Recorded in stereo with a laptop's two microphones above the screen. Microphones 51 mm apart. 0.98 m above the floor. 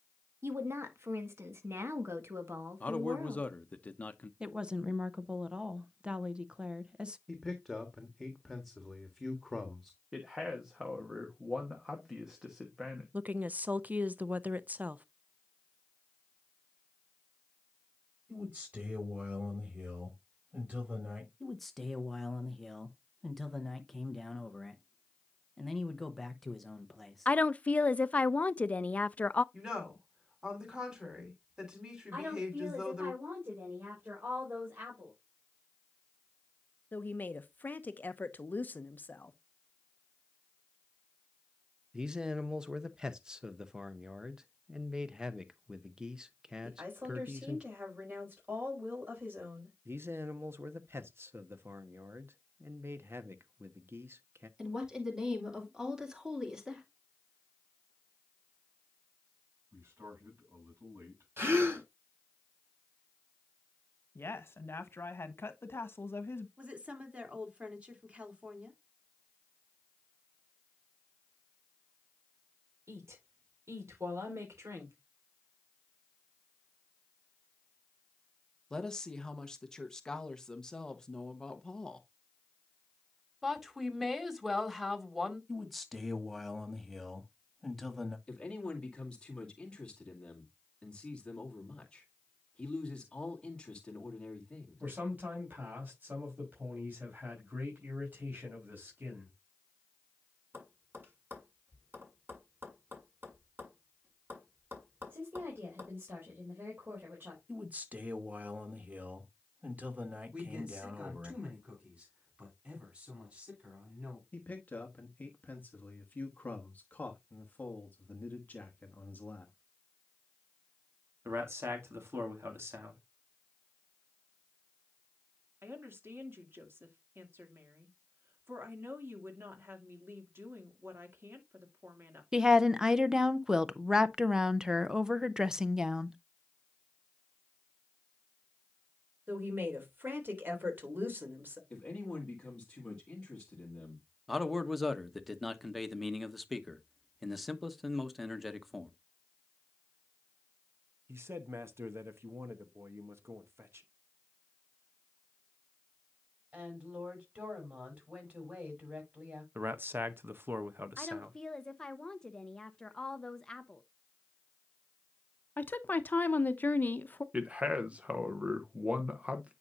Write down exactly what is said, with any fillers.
You would not, for instance, now go to a ball for Not a the word was world. uttered that did not con- It wasn't remarkable at all, Dolly declared, as He picked up and ate pensively a few crumbs. It has, however, one obvious disadvantage. looking as sulky as the weather itself. He would stay a while on the hill until the night. He would stay a while on the hill until the night came down over it, and then he would go back to his own place. I don't feel as if I wanted any after all. You know, on the contrary, that Dmitri I don't behaved feel as as though if there I wanted any after all those apples. Though he made a frantic effort to loosen himself. These animals were the pests of the farmyard and made havoc with the geese, cats, The Icelander turkeys, seemed and... to have renounced all will of his own. These animals were the pests of the farmyard and made havoc with the geese, cats... And what in the name of all that's holy is that? We started a little late. Yes, and after I had cut the tassels of his... Was it some of their old furniture from California? Eat. Eat while I make drink. Let us see how much the church scholars themselves know about Paul. But we may as well have one. He would stay a while on the hill until the night. If anyone becomes too much interested in them and sees them overmuch, he loses all interest in ordinary things. For some time past, some of the ponies have had great irritation of the skin. Since the idea had been started in the very quarter which I... He would stay a while on the hill until the night We've came down over it. We've been sick on too many cookies, but ever so much sicker on no... He picked up and ate pensively a few crumbs caught in the folds of the knitted jacket on his lap. The rat sagged to the floor without a sound. I understand you, Joseph, answered Mary, for I know you would not have me leave doing what I can for the poor man up. She had an eiderdown quilt wrapped around her over her dressing gown. Though he made a frantic effort to loosen himself. If anyone becomes too much interested in them... Not a word was uttered that did not convey the meaning of the speaker in the simplest and most energetic form. He said, Master, that if you wanted a boy, you must go and fetch it. And Lord Dorimont went away directly after. The rat sagged to the floor without a I sound. I don't feel as if I wanted any after all those apples. I took my time on the journey for... It has, however, one ob...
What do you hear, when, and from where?
0.4 s a woman speaking: 65° right (ahead or behind), 1.6 m
2.8 s a man speaking: 30° left (ahead or behind), 0.7 m
4.4 s a woman speaking: 20° right (ahead or behind), 0.6 m
7.3 s a man speaking: centre (ahead or behind), 1.5 m
10.1 s a man speaking: 10° right (ahead or behind), 1.1 m
13.1 s a woman speaking: 35° right (ahead or behind), 0.6 m
18.3 s a man speaking: 30° right (ahead or behind), 5.5 m
21.4 s a man speaking: 5° left (ahead or behind), 0.8 m
27.2 s a woman speaking: 30° left (ahead or behind), 0.5 m
29.5 s a woman speaking: 15° right (ahead or behind), 3 m
32.1 s a woman speaking: 50° right (ahead or behind), 4 m
36.9 s a woman speaking: 40° left (ahead or behind), 0.7 m
41.9 s a man speaking: 15° right (ahead or behind), 0.7 m
46.6 s a woman speaking: 45° right (ahead or behind), 5.5 m
49.9 s a man speaking: 55° right (ahead or behind), 1.2 m
54.6 s a woman speaking: 15° right (ahead or behind), 2.5 m
59.7 s a man speaking: 55° right (ahead or behind), 6.5 m
61.4 s a gasp: 55° right (ahead or behind), 6 m
64.2 s a woman speaking: 55° left (ahead or behind), 1.1 m
66.6 s a woman speaking: 30° right (ahead or behind), 3 m
72.9 s a woman speaking: 80° right, 4 m
78.7 s a woman speaking: 15° left (ahead or behind), 0.9 m
83.4 s a woman speaking: 5° right (ahead or behind), 2.5 m
85.5 s a man speaking: centre (ahead or behind), 2 m
88.3 s a man speaking: 20° left (ahead or behind), 2 m
94.8 s a man speaking: 40° right (ahead or behind), 5 m
100.5 s tapping: 50° right (ahead or behind), 7.5 m
105.1 s a woman speaking: 50° right (ahead or behind), 3.5 m
107.5 s a man speaking: 35° right (ahead or behind), 2.5 m
110.3 s a man speaking: 25° right (ahead or behind), 3.5 m
114.3 s a man speaking: 35° left (ahead or behind), 1.0 m
121.2 s a man speaking: 60° right (ahead or behind), 2 m
125.6 s a woman speaking: 55° right (ahead or behind), 2.5 m
132.3 s a woman speaking: 15° right (ahead or behind), 0.5 m
139.3 s a woman speaking: 45° right (ahead or behind), 3.5 m
141.7 s a man speaking: 25° left (ahead or behind), 1.8 m
144.3 s a man speaking: 5° right (ahead or behind), 1.1 m
151.1 s a man speaking: 60° right (ahead or behind), 1.1 m
156.5 s a woman speaking: 35° right (ahead or behind), 7 m
159.6 s a man speaking: 50° right (ahead or behind), 0.7 m
161.0 s a woman speaking: 15° left (ahead or behind), 0.6 m
165.6 s a woman speaking: 40° left (ahead or behind), 0.8 m
167.3 s a man speaking: 25° right (ahead or behind), 0.9 m